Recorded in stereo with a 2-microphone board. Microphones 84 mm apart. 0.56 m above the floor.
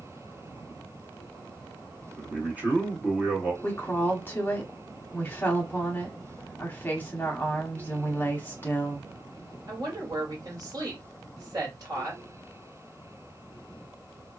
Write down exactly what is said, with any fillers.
That may be true, but we have all... We crawled to it, we fell upon it, our face in our arms, and we lay still. I wonder where we can sleep, said Tot.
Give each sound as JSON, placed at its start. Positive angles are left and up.
{"t": 2.1, "sound": "a man speaking", "side_deg": -20, "distance_m": 0.9}
{"t": 3.6, "sound": "a woman speaking", "side_deg": 25, "distance_m": 0.9}
{"t": 9.7, "sound": "a woman speaking", "side_deg": -50, "distance_m": 1.6}